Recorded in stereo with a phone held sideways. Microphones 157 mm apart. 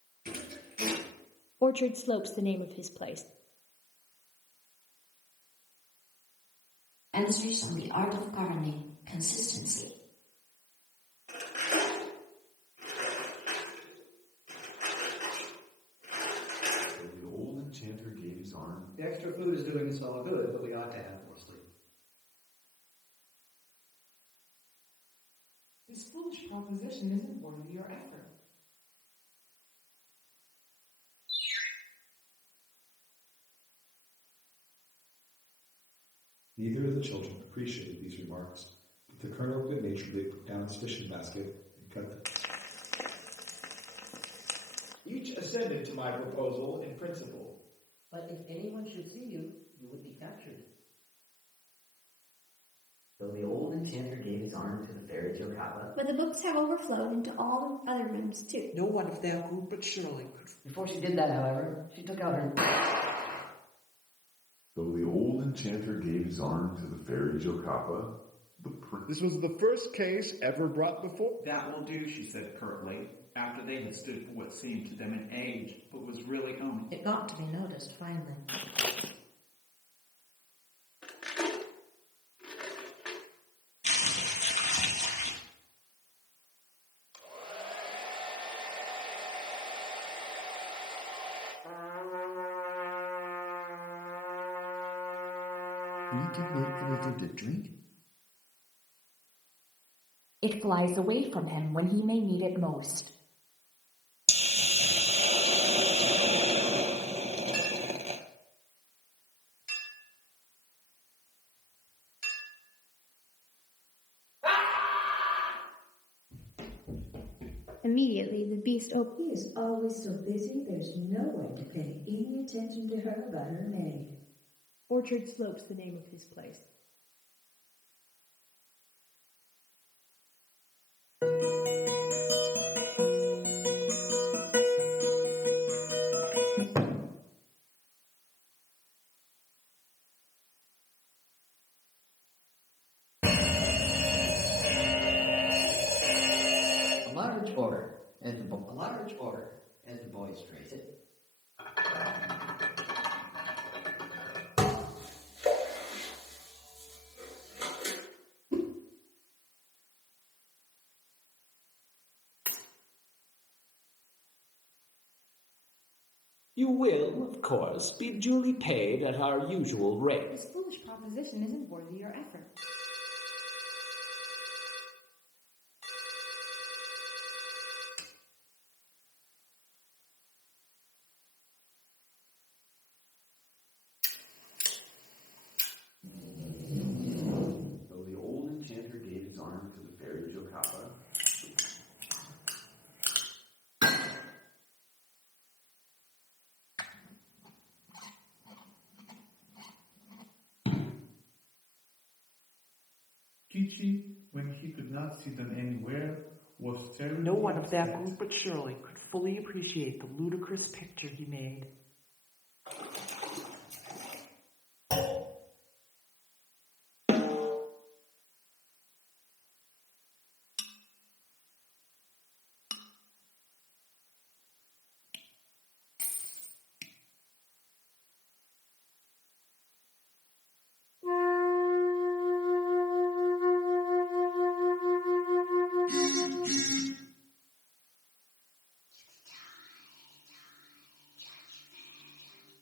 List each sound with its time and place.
0.2 s a thud: 70° right (ahead or behind), 2.5 m
1.6 s a woman speaking: 40° left (ahead or behind), 0.6 m
7.1 s a woman speaking: 50° left (ahead or behind), 3 m
11.3 s cutlery clinking: 55° right (ahead or behind), 3.5 m
17.0 s a man speaking: 40° right (ahead or behind), 3.5 m
19.0 s a man speaking: 75° right (ahead or behind), 2.5 m
25.9 s a woman speaking: 45° left (ahead or behind), 3 m
31.3 s a ringtone: 30° right (ahead or behind), 5 m
36.6 s a man speaking: 50° right (ahead or behind), 2.5 m
42.2 s frying: 20° left (ahead or behind), 0.7 m
45.0 s a man speaking: 40° left (ahead or behind), 2.5 m
48.1 s a woman speaking: 75° right (ahead or behind), 5 m
53.2 s a man speaking: 65° right (ahead or behind), 4.5 m
56.0 s a woman speaking: 50° right (ahead or behind), 1.1 m
58.7 s a woman speaking: 70° left (ahead or behind), 1.2 m
60.6 s a man speaking: 10° left (ahead or behind), 2.5 m
62.6 s an explosion: 65° right (ahead or behind), 4.5 m
64.8 s a man speaking: 5° right (ahead or behind), 1.7 m
69.1 s a man speaking: 70° right (ahead or behind), 0.6 m
71.4 s a woman speaking: 65° left (ahead or behind), 1.9 m
76.9 s a woman speaking: 70° right (ahead or behind), 1.6 m
78.5 s scissors: 10° left (ahead or behind), 0.6 m
81.0 s cutlery clinking: 5° left (ahead or behind), 1.0 m
83.8 s crumpling: 45° left (ahead or behind), 1.6 m
87.1 s a hair dryer: 30° right (ahead or behind), 2 m
91.6 s a trumpet: 10° left (ahead or behind), 1.4 m
96.1 s a man speaking: 65° left (ahead or behind), 0.9 m
100.4 s a woman speaking: 25° right (ahead or behind), 0.9 m
104.3 s a hiss: 40° right (ahead or behind), 0.7 m
107.5 s a clink: 70° right (ahead or behind), 5 m
114.4 s a scream: 30° right (ahead or behind), 3 m
116.3 s running footsteps: 45° right (ahead or behind), 3.5 m; by 117.7 s 35° right (ahead or behind), 3 m
117.8 s a woman speaking: 55° left (ahead or behind), 0.6 m
119.2 s a woman speaking: 25° right (ahead or behind), 4.5 m
124.9 s a woman speaking: 65° left (ahead or behind), 0.6 m
131.2 s a guitar: 10° right (ahead or behind), 0.7 m
136.8 s a thud: 20° right (ahead or behind), 0.7 m
143.2 s a fire alarm: 15° right (ahead or behind), 3 m
147.1 s a man speaking: 30° right (ahead or behind), 1.2 m
148.7 s a man speaking: 50° right (ahead or behind), 4 m
151.6 s a rattle: 25° left (ahead or behind), 0.8 m
154.6 s dishes clattering: 35° right (ahead or behind), 3 m
158.5 s a whoosh: 60° right (ahead or behind), 1.8 m
162.4 s a dropped coin: 10° right (ahead or behind), 1.4 m
166.6 s a man speaking: 40° left (ahead or behind), 0.9 m
170.3 s a woman speaking: 60° left (ahead or behind), 1.1 m
172.6 s a ringtone: 45° right (ahead or behind), 4 m
178.0 s a snare drum: 15° right (ahead or behind), 0.8 m
184.0 s scissors: 60° left (ahead or behind), 1.2 m
186.0 s tape being pulled: 70° right (ahead or behind), 5 m
187.9 s a man speaking: 10° left (ahead or behind), 2 m
190.6 s crushing: 15° right (ahead or behind), 1.5 m
193.8 s hammering: 30° right (ahead or behind), 5 m
196.8 s a squeak: 25° left (ahead or behind), 0.7 m
200.7 s an explosion: 40° left (ahead or behind), 1.4 m
203.5 s a man speaking: 55° right (ahead or behind), 3 m
207.2 s a woman speaking: 10° left (ahead or behind), 1.0 m
212.7 s a splash: 45° right (ahead or behind), 1.4 m
214.9 s a clunk: 20° left (ahead or behind), 3 m
217.1 s a snare drum: 45° right (ahead or behind), 1.4 m
220.6 s a bell: 55° left (ahead or behind), 0.6 m
226.0 s a dropped coin: 60° right (ahead or behind), 5 m
231.0 s a flute: 30° left (ahead or behind), 1.1 m
235.9 s a phone buzzing: 70° right (ahead or behind), 3.5 m
238.9 s whispering: 20° right (ahead or behind), 3.5 m